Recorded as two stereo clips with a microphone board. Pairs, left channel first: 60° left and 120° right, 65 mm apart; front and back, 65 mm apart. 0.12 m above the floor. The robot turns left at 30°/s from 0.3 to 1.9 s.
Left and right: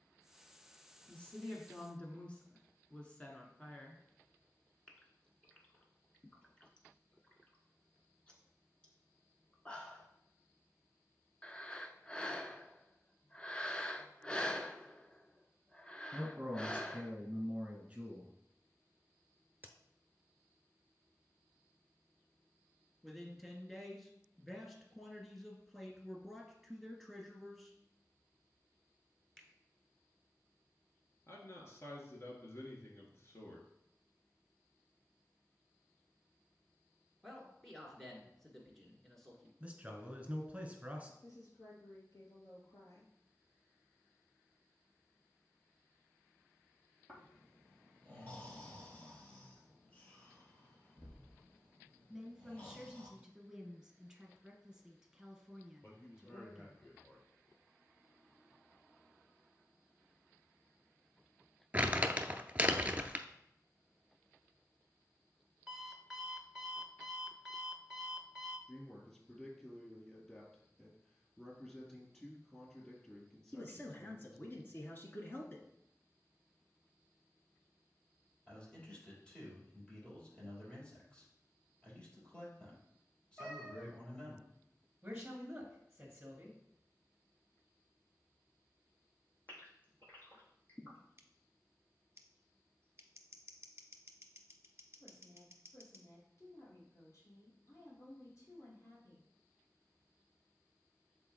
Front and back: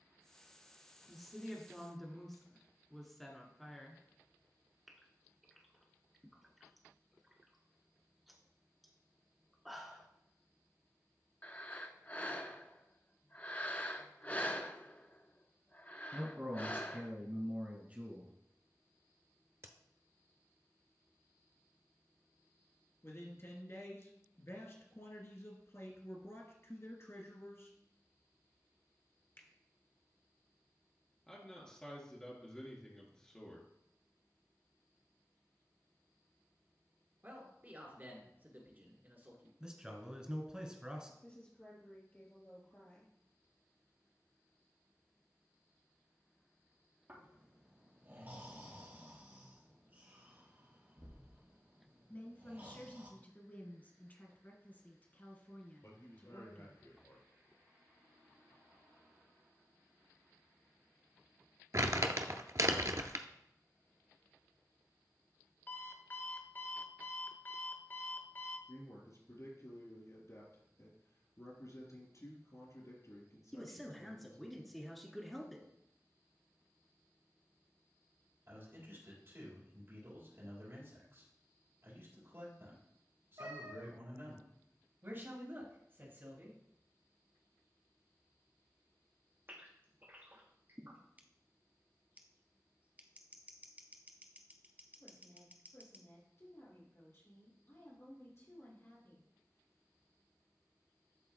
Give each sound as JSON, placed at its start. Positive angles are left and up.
{"t": 1.1, "sound": "a woman speaking", "azimuth_deg": 100, "distance_m": 1.1}
{"t": 4.9, "sound": "a gasp", "azimuth_deg": 90, "distance_m": 1.2}
{"t": 11.4, "sound": "breathing", "azimuth_deg": 5, "distance_m": 0.5}
{"t": 16.1, "sound": "a man speaking", "azimuth_deg": -155, "distance_m": 1.5}
{"t": 19.6, "sound": "a crack", "azimuth_deg": -165, "distance_m": 0.7}
{"t": 23.0, "sound": "a man speaking", "azimuth_deg": -20, "distance_m": 2.0}
{"t": 29.4, "sound": "a finger snap", "azimuth_deg": -15, "distance_m": 1.1}
{"t": 31.3, "sound": "a man speaking", "azimuth_deg": 70, "distance_m": 1.6}
{"t": 37.2, "sound": "a man speaking", "azimuth_deg": 145, "distance_m": 1.7}
{"t": 39.6, "sound": "a man speaking", "azimuth_deg": -125, "distance_m": 1.1}
{"t": 41.2, "sound": "a woman speaking", "azimuth_deg": 65, "distance_m": 2.5}
{"t": 47.1, "sound": "snoring", "azimuth_deg": 125, "distance_m": 2.5}
{"t": 52.1, "sound": "a woman speaking", "azimuth_deg": -35, "distance_m": 1.4}
{"t": 55.8, "sound": "a man speaking", "azimuth_deg": 10, "distance_m": 3.0}
{"t": 61.7, "sound": "crumpling", "azimuth_deg": 180, "distance_m": 0.5}
{"t": 65.7, "sound": "an alarm clock", "azimuth_deg": -40, "distance_m": 0.7}
{"t": 68.7, "sound": "a man speaking", "azimuth_deg": -15, "distance_m": 2.5}
{"t": 73.5, "sound": "a man speaking", "azimuth_deg": 85, "distance_m": 1.4}
{"t": 78.5, "sound": "a man speaking", "azimuth_deg": 135, "distance_m": 3.5}
{"t": 83.4, "sound": "a cat meowing", "azimuth_deg": 160, "distance_m": 2.0}
{"t": 85.0, "sound": "a man speaking", "azimuth_deg": 175, "distance_m": 2.0}
{"t": 89.5, "sound": "a gasp", "azimuth_deg": 125, "distance_m": 2.0}
{"t": 91.2, "sound": "scissors", "azimuth_deg": -130, "distance_m": 0.9}
{"t": 95.0, "sound": "a woman speaking", "azimuth_deg": 30, "distance_m": 3.5}